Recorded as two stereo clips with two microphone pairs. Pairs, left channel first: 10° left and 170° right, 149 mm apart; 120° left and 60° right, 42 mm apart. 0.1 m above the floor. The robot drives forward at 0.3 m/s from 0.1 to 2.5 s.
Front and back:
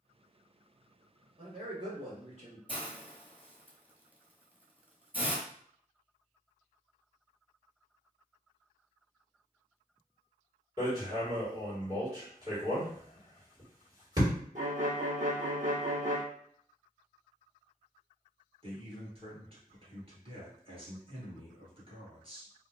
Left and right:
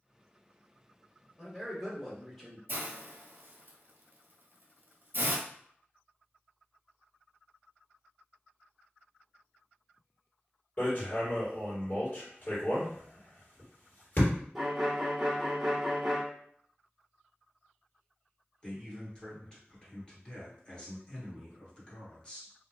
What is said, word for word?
A very good one, Richard. Sledgehammer on mulch, take one. They even threatened to put him to death as an enemy of the gods.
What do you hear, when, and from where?
1.4 s a man speaking: 145° right, 1.6 m; by 2.6 s 150° right, 1.8 m
2.7 s a hiss: 90° right, 0.8 m
10.8 s hammering: 140° left, 2.0 m
14.6 s a violin: 145° right, 0.6 m
18.6 s a man speaking: straight behind, 1.3 m